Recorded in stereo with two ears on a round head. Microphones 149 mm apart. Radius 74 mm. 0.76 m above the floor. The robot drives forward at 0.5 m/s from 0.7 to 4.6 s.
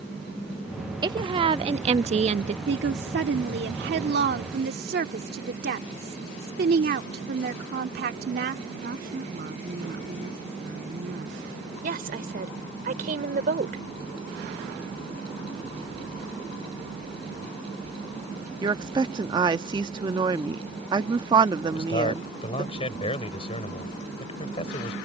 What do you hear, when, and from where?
1.0 s a woman speaking: 25° right (ahead or behind); by 2.6 s 40° right (ahead or behind)
2.7 s a woman speaking: 70° right (ahead or behind); by 8.6 s 60° right (ahead or behind)
8.7 s a woman speaking: 55° right (ahead or behind)
11.8 s a woman speaking: 50° right (ahead or behind)
18.6 s a woman speaking: 25° right (ahead or behind)
21.6 s a man speaking: 35° left (ahead or behind)